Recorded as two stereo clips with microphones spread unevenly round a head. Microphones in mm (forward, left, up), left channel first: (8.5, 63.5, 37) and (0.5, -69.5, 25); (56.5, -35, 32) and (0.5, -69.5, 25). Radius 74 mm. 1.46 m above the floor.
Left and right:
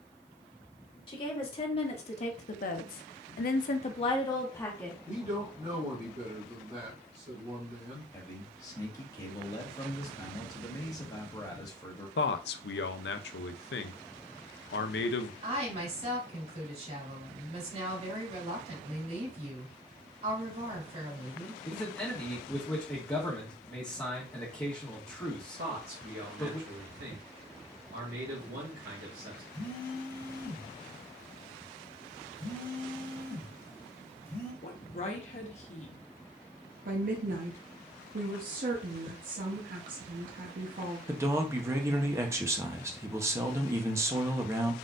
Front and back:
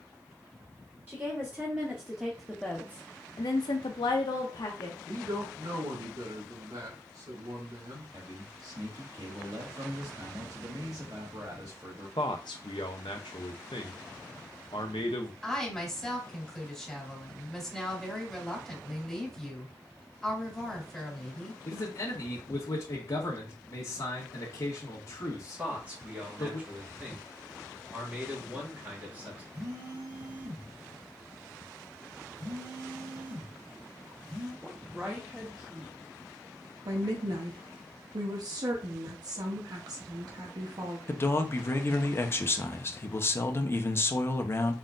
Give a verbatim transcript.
She gave us ten minutes to take to the boats, and then sent the blighted old packet. We don't know any better than that, said one man. Heavy, snaky cable led from this panel to the maze of apparatus further. Thoughts, we all naturally think, are made of... I myself, concluded Chauvelin, must now very reluctantly leave you. Au revoir, fair lady. It is an enemy with which a government may sign an occasional truce. Thoughts, we all naturally we... think, are made of one kind of substance. What right had he? By midnight, we were certain that some accident had befallen. The dog be regularly exercised. He will seldom even soil around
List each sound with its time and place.
1.1 s a woman speaking: 140° left, 1.6 m; by 5.0 s 10° left, 1.1 m
5.1 s a man speaking: 150° right, 2 m
8.1 s a man speaking: 150° left, 1.4 m
12.2 s a man speaking: 85° left, 0.5 m
15.4 s a woman speaking: 55° right, 3 m
21.6 s a man speaking: 10° left, 1.6 m
25.6 s a man speaking: 80° right, 1.6 m
29.5 s a phone buzzing: 150° left, 1.6 m
34.6 s a woman speaking: 125° left, 1.1 m
36.9 s a woman speaking: 125° right, 0.9 m
41.1 s a man speaking: 20° right, 0.8 m